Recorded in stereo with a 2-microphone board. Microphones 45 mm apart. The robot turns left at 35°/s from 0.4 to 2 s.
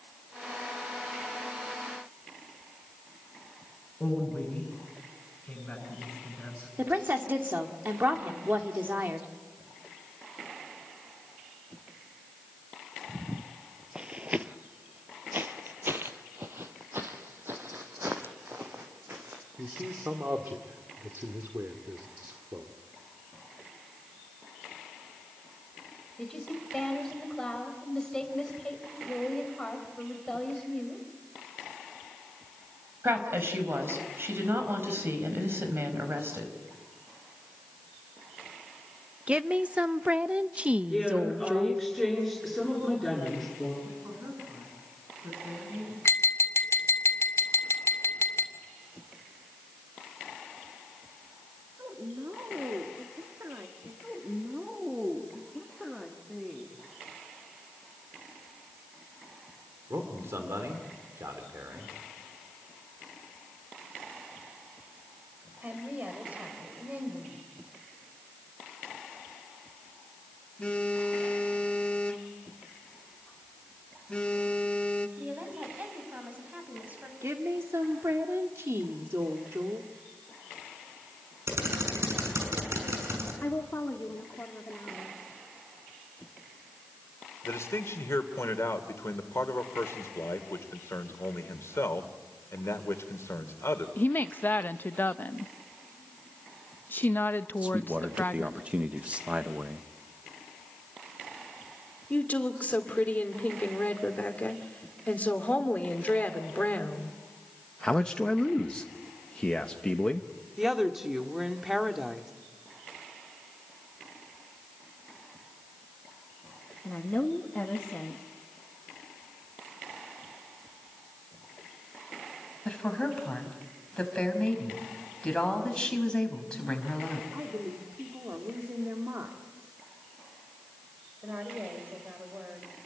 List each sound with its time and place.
4.0 s a man speaking: 35° left (ahead or behind), 8 m
6.8 s a woman speaking: 45° right (ahead or behind), 2.5 m
13.1 s footsteps: 5° right (ahead or behind), 1.6 m; by 19.5 s 50° right (ahead or behind), 3.5 m
19.6 s a man speaking: 60° right (ahead or behind), 2 m
26.2 s a woman speaking: 10° left (ahead or behind), 3.5 m
33.0 s a woman speaking: 60° right (ahead or behind), 4.5 m
39.3 s a woman speaking: 25° right (ahead or behind), 0.5 m
40.9 s a woman speaking: centre (ahead or behind), 9.5 m
43.9 s a woman speaking: 80° right, 9.5 m
46.0 s tapping: 80° left, 2.5 m
51.8 s a woman speaking: 65° right (ahead or behind), 2 m
54.0 s a woman speaking: 5° right (ahead or behind), 2 m
59.9 s a man speaking: 75° right (ahead or behind), 3 m
65.6 s a woman speaking: 35° right (ahead or behind), 4.5 m
70.6 s a phone buzzing: 25° left (ahead or behind), 1.5 m
75.2 s a woman speaking: 40° right (ahead or behind), 5.5 m
77.2 s a woman speaking: 80° right, 1.7 m
81.5 s typing on a keyboard: 75° right (ahead or behind), 6 m
83.4 s a woman speaking: 60° left (ahead or behind), 1.9 m
87.4 s a man speaking: 85° left, 2.5 m
94.0 s a woman speaking: 45° left (ahead or behind), 0.7 m
97.6 s a man speaking: 30° right (ahead or behind), 1.0 m
102.1 s a woman speaking: 35° left (ahead or behind), 2.5 m
107.8 s a man speaking: 20° left (ahead or behind), 1.0 m
110.6 s a woman speaking: 10° right (ahead or behind), 1.8 m
116.8 s a woman speaking: 30° left (ahead or behind), 1.6 m
122.7 s a woman speaking: 20° left (ahead or behind), 4.5 m
127.3 s a woman speaking: 55° right (ahead or behind), 2.5 m
131.2 s a woman speaking: 40° right (ahead or behind), 4.5 m